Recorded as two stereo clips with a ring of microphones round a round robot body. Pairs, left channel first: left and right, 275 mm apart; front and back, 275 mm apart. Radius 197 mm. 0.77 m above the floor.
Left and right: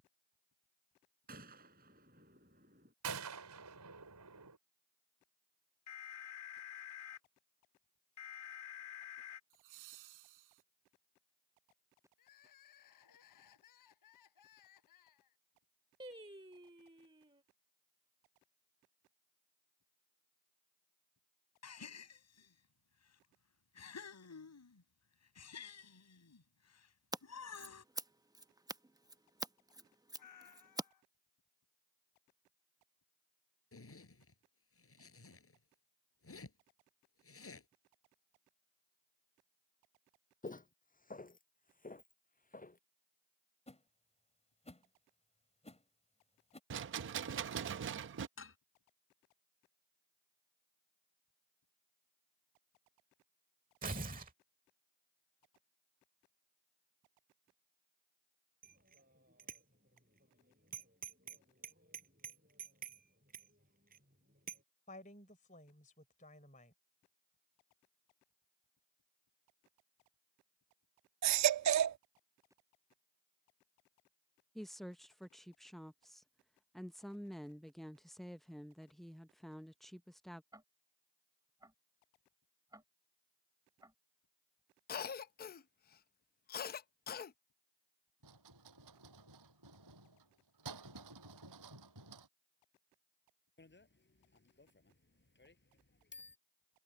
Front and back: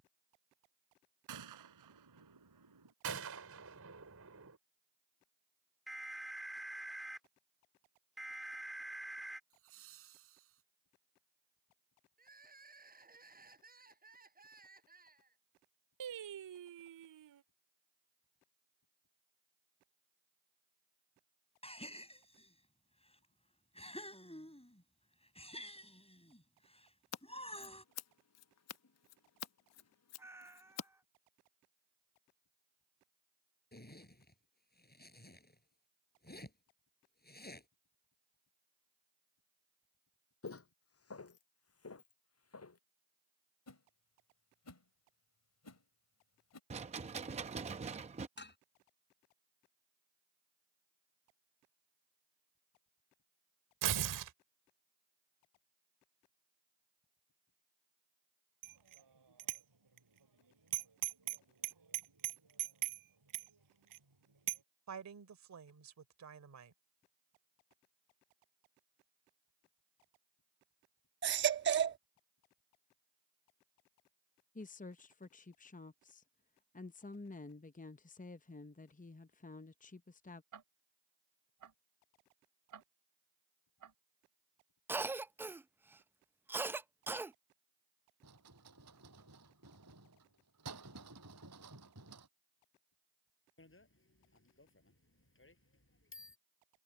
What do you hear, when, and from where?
1.3 s a gunshot: 160° right
3.0 s a gunshot: 130° right
5.9 s an alarm: 90° left
9.5 s laughter: 125° right
12.2 s crying: 125° left
16.0 s singing: 165° right
21.6 s a gasp: 70° left
27.1 s scissors: 15° right
30.2 s a cat meowing: 100° left
33.7 s a zipper: 55° left
40.4 s footsteps: 30° left
43.7 s a whoosh: 25° left
46.7 s a rattle: 120° right
48.4 s dishes clattering: 50° left
53.8 s tearing paper: 160° right
58.6 s a bicycle bell: 160° right
64.9 s a woman speaking: 160° left
71.2 s a baby crying: 120° right
74.5 s a woman speaking: straight ahead
80.5 s ticking: 170° right
84.9 s a cough: 100° left
88.2 s a rattle: 130° right
93.6 s a bicycle bell: 40° left